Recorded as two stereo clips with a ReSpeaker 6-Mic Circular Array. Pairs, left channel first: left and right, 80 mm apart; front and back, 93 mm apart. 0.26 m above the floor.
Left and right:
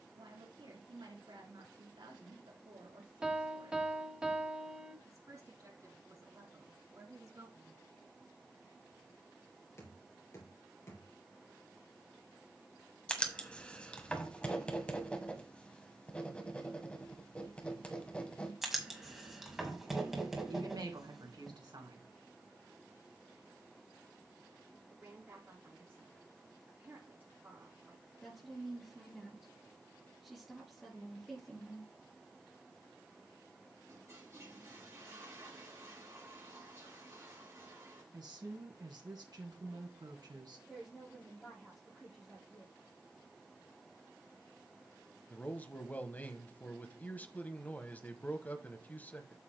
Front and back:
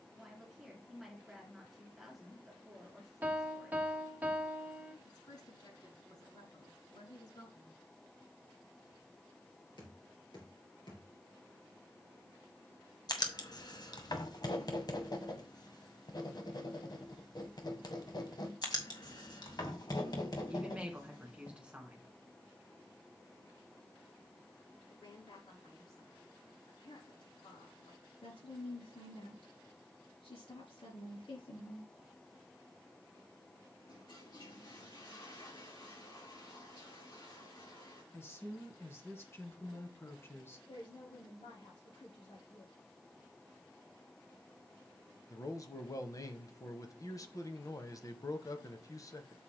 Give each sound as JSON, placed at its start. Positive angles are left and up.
{"t": 0.1, "sound": "a woman speaking", "azimuth_deg": -90, "distance_m": 3.0}
{"t": 3.2, "sound": "a piano", "azimuth_deg": -145, "distance_m": 1.2}
{"t": 5.0, "sound": "a woman speaking", "azimuth_deg": -45, "distance_m": 7.0}
{"t": 9.8, "sound": "knocking", "azimuth_deg": 35, "distance_m": 3.5}
{"t": 13.1, "sound": "writing", "azimuth_deg": 20, "distance_m": 1.5}
{"t": 18.6, "sound": "writing", "azimuth_deg": -5, "distance_m": 2.5}
{"t": 20.5, "sound": "a woman speaking", "azimuth_deg": -105, "distance_m": 3.0}
{"t": 24.9, "sound": "a woman speaking", "azimuth_deg": -30, "distance_m": 6.0}
{"t": 28.2, "sound": "a woman speaking", "azimuth_deg": -5, "distance_m": 4.5}
{"t": 33.9, "sound": "a toilet flushing", "azimuth_deg": -35, "distance_m": 5.0}
{"t": 38.1, "sound": "a woman speaking", "azimuth_deg": -65, "distance_m": 2.5}
{"t": 40.7, "sound": "a woman speaking", "azimuth_deg": 0, "distance_m": 5.5}
{"t": 45.3, "sound": "a man speaking", "azimuth_deg": 30, "distance_m": 1.3}